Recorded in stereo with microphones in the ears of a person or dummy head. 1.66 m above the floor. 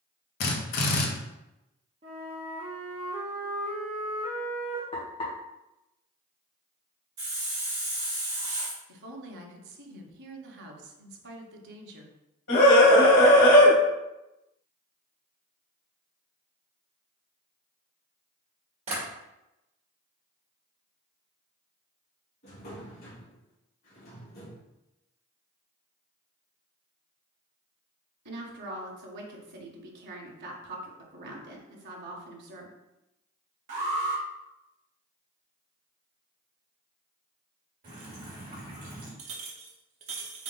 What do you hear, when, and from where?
0.4 s a drill: 50° left (ahead or behind), 0.9 m
2.0 s a flute: 25° right (ahead or behind), 0.9 m
4.9 s frying: 30° left (ahead or behind), 1.3 m
7.2 s a hiss: 25° right (ahead or behind), 2.0 m
8.9 s a woman speaking: 65° right (ahead or behind), 0.8 m
12.5 s a scream: 80° left, 1.7 m
18.9 s tapping: 30° right (ahead or behind), 1.9 m
22.4 s a drawer: 45° left (ahead or behind), 1.7 m
28.2 s a woman speaking: 60° right (ahead or behind), 0.6 m
33.7 s an alarm: 35° right (ahead or behind), 1.1 m
37.8 s dripping: 40° right (ahead or behind), 1.8 m
39.2 s a clink: 35° right (ahead or behind), 0.7 m